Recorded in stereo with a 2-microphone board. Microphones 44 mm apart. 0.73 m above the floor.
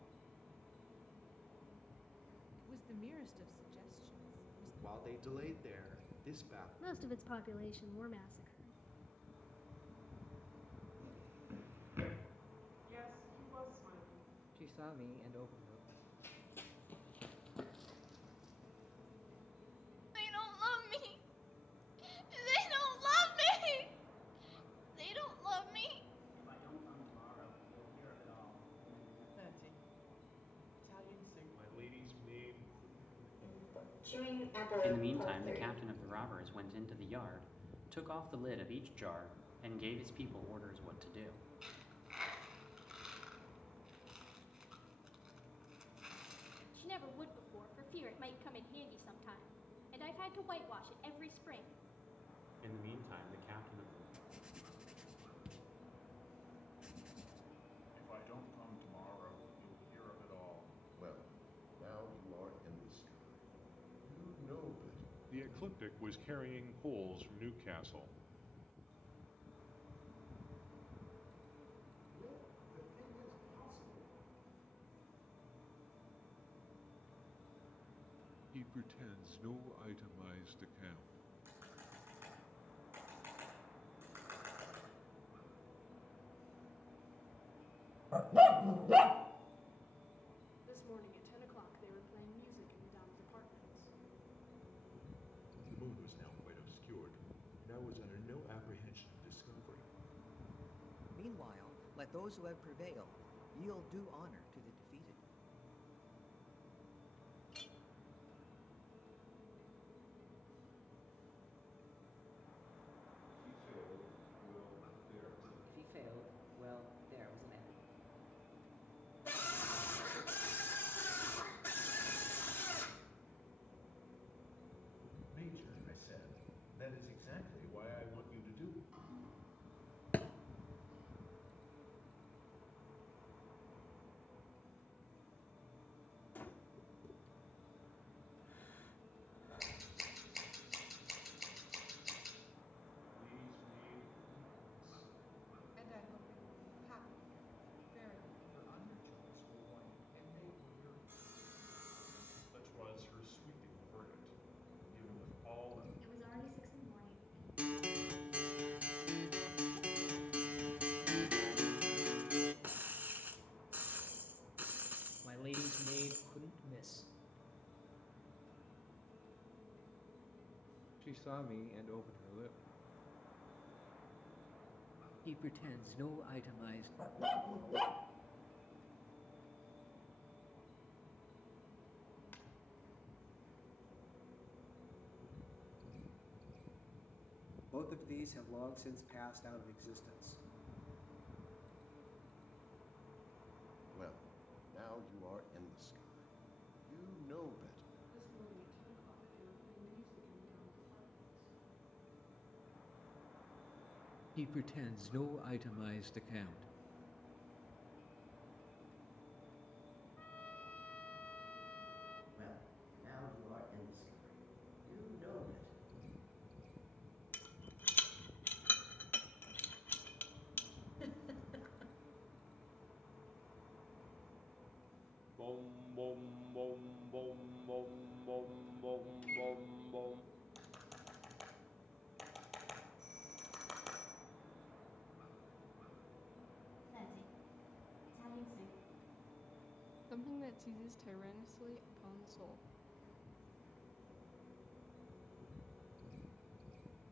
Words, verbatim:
It was the merest of suggestions. Was While they delayed there, this battle. Most of its population were massacred. Yes, he was smiling. She saw me and opened up. They don't love me. They don't love me. They don't love me. If I don't come tomorrow, you'll hear of it all. Avanti. Italian soup. My lady's maid. In the meantime, the captain of the robbers went into the yard, took off the lid of each jar, and gave his people orders what to do. She never would before, for fear it might come in handy sometime, and I've had to whitewash it every spring. In the meantime, the captain of the... If I don't come tomorrow, you'll hear of it all. Well, now you are in the sky. You know better. The Ecliptic was carrying coals from Newcastle. Really? To think it's possible? He pretends no itemized account. This morning at ten o'clock they were playing music in Madame's apartments. The moon was now quite obscured, and I was under no apprehension of discovery. Meanwhile, let those who have prevailed yield due honor to the defeated. If he failed, well, there was an... If he failed, well, there was an end of it. Major, I said, that is exactly why I want you to do. My lady's maid opens. And I hope it will be happy because the Fairy put her on her choice for wine, and they were very... Such was her sweeping verdict, given with all the... It was already six in the morning, and... My lady's maid couldn't miss. She saw me and opened her lip. He pretends no itemized... Both of these have long since passed out of existence. Well, now you are in the sky. You know better. This morning at ten o'clock they were playing music in Madame's apartments. He pretends no itemized account. Well, now you are in the sky. You know better. Boom, boom, boom, boom, boom, boom, boom, boom, boom. Plenty. Italian soup. Something that seizes tyrannously upon the soul.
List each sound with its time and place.
2.6 s a woman speaking: 10° right (ahead or behind), 0.8 m
4.8 s a man speaking: 20° right (ahead or behind), 1.8 m
6.8 s a woman speaking: 30° left (ahead or behind), 0.6 m
11.0 s a drawer: 75° right (ahead or behind), 4 m
12.9 s a woman speaking: 60° right (ahead or behind), 6 m
14.6 s a man speaking: 30° right (ahead or behind), 0.6 m
15.9 s running footsteps: 70° left (ahead or behind), 2 m; by 20.1 s 30° right (ahead or behind), 4.5 m
20.1 s crying: 5° left (ahead or behind), 0.6 m
26.3 s a man speaking: 65° left (ahead or behind), 3.5 m
29.4 s a woman speaking: 50° left (ahead or behind), 2.5 m
31.5 s a man speaking: 35° right (ahead or behind), 2.5 m
33.4 s chewing: 55° left (ahead or behind), 1.6 m
34.8 s a man speaking: 25° right (ahead or behind), 1.7 m
41.6 s a dropped coin: 10° right (ahead or behind), 2.5 m
46.7 s a woman speaking: 45° left (ahead or behind), 1.6 m
52.6 s a man speaking: 75° right (ahead or behind), 1.8 m
54.1 s writing: 20° right (ahead or behind), 1.1 m
57.9 s a man speaking: 65° left (ahead or behind), 3 m
60.9 s a man speaking: 30° right (ahead or behind), 3.5 m
65.3 s a man speaking: 25° right (ahead or behind), 0.9 m
72.1 s a man speaking: 45° right (ahead or behind), 9.5 m
78.5 s a man speaking: 30° right (ahead or behind), 0.5 m
81.5 s typing on a keyboard: 70° right (ahead or behind), 8 m
88.1 s a dog barking: 25° right (ahead or behind), 1.0 m
90.7 s a woman speaking: 70° left (ahead or behind), 1.8 m
95.7 s a man speaking: 60° left (ahead or behind), 1.7 m
101.2 s a man speaking: 5° right (ahead or behind), 0.5 m
107.5 s a clink: 10° left (ahead or behind), 0.9 m
113.3 s a man speaking: 10° left (ahead or behind), 7 m
115.7 s a man speaking: 65° right (ahead or behind), 1.6 m
119.2 s a scream: 60° left (ahead or behind), 2 m
125.3 s a man speaking: 55° left (ahead or behind), 3 m
128.8 s dripping: 25° right (ahead or behind), 2 m
130.1 s a thud: 40° left (ahead or behind), 0.8 m
136.3 s breathing: 50° left (ahead or behind), 0.9 m
139.6 s scissors: 5° right (ahead or behind), 8 m
143.0 s a man speaking: 30° right (ahead or behind), 4.5 m
145.8 s a woman speaking: 10° left (ahead or behind), 3.5 m
148.5 s a woman speaking: 70° left (ahead or behind), 3.5 m
151.1 s sawing: 60° right (ahead or behind), 4.5 m
152.5 s a man speaking: 15° left (ahead or behind), 4 m
156.0 s a woman speaking: centre (ahead or behind), 8 m
157.6 s a guitar: 35° right (ahead or behind), 0.8 m
162.6 s breaking glass: 55° right (ahead or behind), 1.0 m
165.2 s a man speaking: 5° left (ahead or behind), 1.1 m
171.0 s a man speaking: 20° left (ahead or behind), 0.7 m
175.2 s a man speaking: 50° left (ahead or behind), 0.7 m
177.0 s a dog barking: centre (ahead or behind), 1.0 m
182.3 s a ringtone: 50° left (ahead or behind), 2.0 m
187.7 s a man speaking: 55° left (ahead or behind), 1.4 m
193.9 s a man speaking: centre (ahead or behind), 1.2 m
198.1 s a woman speaking: 30° right (ahead or behind), 8 m
204.4 s a man speaking: 15° left (ahead or behind), 0.6 m
210.2 s a trumpet: 45° left (ahead or behind), 1.1 m
212.3 s a man speaking: 50° right (ahead or behind), 9.5 m
217.3 s a rattle: 50° left (ahead or behind), 1.1 m
221.0 s a giggle: 15° left (ahead or behind), 1.7 m
225.4 s singing: 35° right (ahead or behind), 0.8 m
229.2 s a microwave: 35° left (ahead or behind), 0.9 m
230.6 s typing on a keyboard: centre (ahead or behind), 3 m
233.0 s a doorbell: 15° right (ahead or behind), 5.5 m
236.9 s a woman speaking: 45° left (ahead or behind), 5 m
240.1 s a woman speaking: centre (ahead or behind), 0.7 m